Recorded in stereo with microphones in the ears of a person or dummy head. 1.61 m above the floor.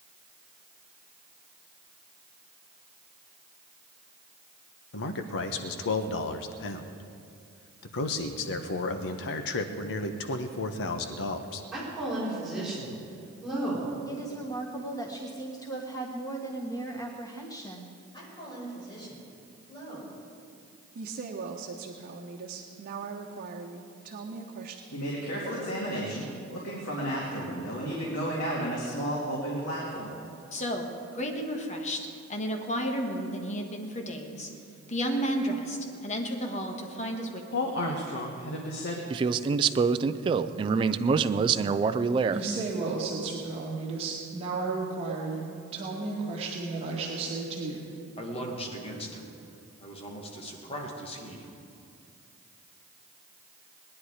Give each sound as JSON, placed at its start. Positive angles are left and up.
{"t": 4.9, "sound": "a man speaking", "side_deg": 70, "distance_m": 1.1}
{"t": 11.7, "sound": "a woman speaking", "side_deg": -5, "distance_m": 4.5}
{"t": 14.1, "sound": "a woman speaking", "side_deg": 15, "distance_m": 1.6}
{"t": 18.1, "sound": "a woman speaking", "side_deg": 25, "distance_m": 6.5}
{"t": 20.9, "sound": "a woman speaking", "side_deg": -50, "distance_m": 1.0}
{"t": 24.9, "sound": "a man speaking", "side_deg": 80, "distance_m": 2.5}
{"t": 30.5, "sound": "a woman speaking", "side_deg": 40, "distance_m": 1.6}
{"t": 37.5, "sound": "a woman speaking", "side_deg": 60, "distance_m": 1.4}
{"t": 39.1, "sound": "a man speaking", "side_deg": -30, "distance_m": 0.6}
{"t": 42.3, "sound": "a woman speaking", "side_deg": -35, "distance_m": 2.0}
{"t": 48.2, "sound": "a man speaking", "side_deg": 35, "distance_m": 2.5}